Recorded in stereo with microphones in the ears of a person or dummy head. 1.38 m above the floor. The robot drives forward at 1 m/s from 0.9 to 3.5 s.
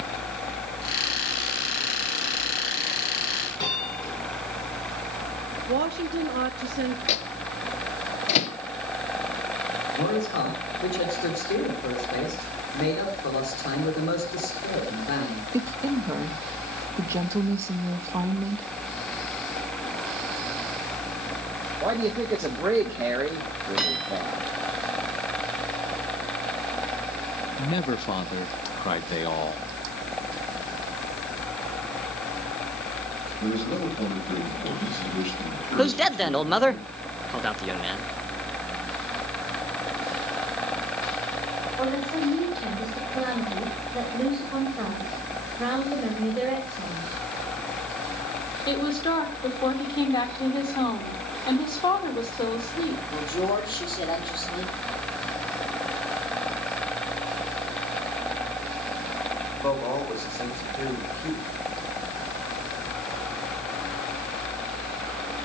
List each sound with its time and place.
3.6 s a bell: 20° left (ahead or behind), 10 m
5.7 s a woman speaking: 55° right (ahead or behind), 1.1 m
7.1 s a microwave: 35° left (ahead or behind), 0.8 m
9.9 s a man speaking: 60° left (ahead or behind), 3.5 m
15.5 s a woman speaking: 15° right (ahead or behind), 1.3 m
21.8 s a man speaking: 15° right (ahead or behind), 1.9 m
23.8 s a bell: 5° right (ahead or behind), 2.5 m
27.6 s a man speaking: 25° left (ahead or behind), 0.8 m
33.4 s a man speaking: 35° left (ahead or behind), 7.5 m
35.8 s a man speaking: centre (ahead or behind), 0.6 m
41.8 s a woman speaking: 5° right (ahead or behind), 5.5 m
48.7 s a woman speaking: 25° left (ahead or behind), 3.5 m
53.1 s a man speaking: 25° left (ahead or behind), 4.5 m
59.6 s a man speaking: 10° left (ahead or behind), 6.5 m